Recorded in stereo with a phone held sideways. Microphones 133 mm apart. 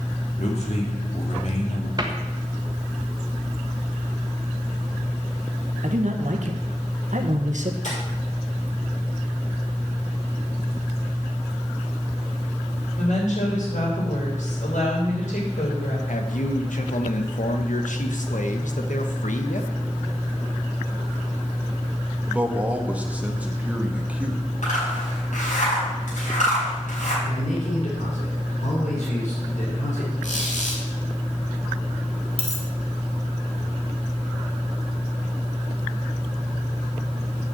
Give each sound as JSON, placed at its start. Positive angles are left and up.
{"t": 0.4, "sound": "a man speaking", "side_deg": 60, "distance_m": 2.5}
{"t": 2.0, "sound": "a cupboard door", "side_deg": -30, "distance_m": 1.4}
{"t": 5.8, "sound": "a man speaking", "side_deg": -75, "distance_m": 1.3}
{"t": 7.8, "sound": "tapping", "side_deg": 70, "distance_m": 6.0}
{"t": 13.0, "sound": "a woman speaking", "side_deg": 75, "distance_m": 6.0}
{"t": 16.1, "sound": "a man speaking", "side_deg": 80, "distance_m": 1.3}
{"t": 22.3, "sound": "a man speaking", "side_deg": -10, "distance_m": 1.5}
{"t": 24.6, "sound": "a zipper", "side_deg": 75, "distance_m": 5.5}
{"t": 27.3, "sound": "a man speaking", "side_deg": 70, "distance_m": 5.0}
{"t": 30.2, "sound": "a squeak", "side_deg": 80, "distance_m": 5.0}
{"t": 32.4, "sound": "a dropped coin", "side_deg": 50, "distance_m": 1.7}